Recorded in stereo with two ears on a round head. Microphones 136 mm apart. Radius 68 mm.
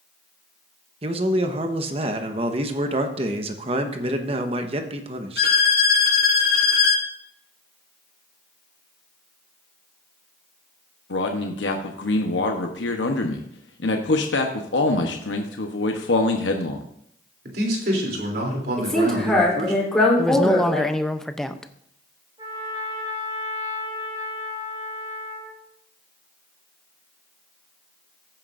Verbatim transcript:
He was only a harmless lad, and while these were dark days, a crime committed now might yet be punished. A broadening gap of green water appeared under me, and I pushed back with all my strength to avoid falling headlong. If these fishes were not upon it the ground... It seemed to her that it had grown There was no longer any room for doubt.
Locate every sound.
1.0 s a man speaking: 35° right (ahead or behind), 1.1 m
5.4 s a violin: 70° left (ahead or behind), 2.5 m
11.1 s a man speaking: 80° left, 1.1 m
17.4 s a man speaking: 65° right (ahead or behind), 3 m
18.8 s a woman speaking: 5° left (ahead or behind), 3.5 m
20.2 s a man speaking: 5° left (ahead or behind), 0.7 m
22.4 s a trumpet: 30° right (ahead or behind), 3.5 m